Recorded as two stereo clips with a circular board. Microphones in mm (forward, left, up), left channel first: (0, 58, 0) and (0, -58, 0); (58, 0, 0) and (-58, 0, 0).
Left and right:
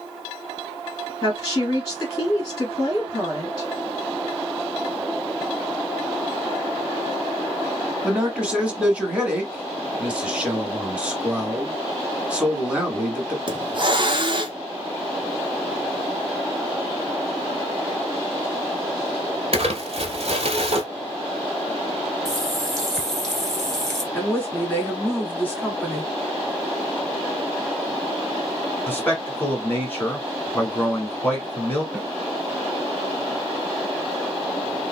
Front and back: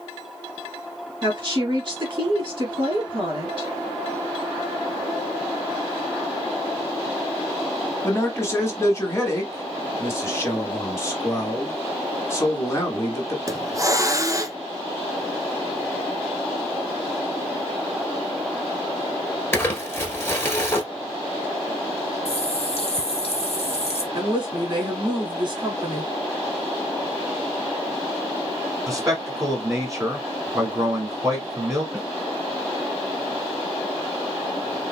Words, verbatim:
How could she reach the keys to play upon it? The doctor says, does your headache? Missus Shelburne squalled so loudly that the... And with me they have moved this company. The spectacle of nature, by growing quite familiar,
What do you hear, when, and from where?
1.2 s a woman speaking: 140° left, 2 m
8.0 s a man speaking: 25° right, 1.4 m
13.5 s a hiss: 125° right, 0.7 m
19.5 s crumpling: 70° right, 1.4 m
22.2 s a running tap: 5° left, 1.5 m
24.1 s a woman speaking: 160° left, 1.9 m
28.9 s a man speaking: 150° left, 1.5 m
31.9 s a snare drum: 150° left, 2 m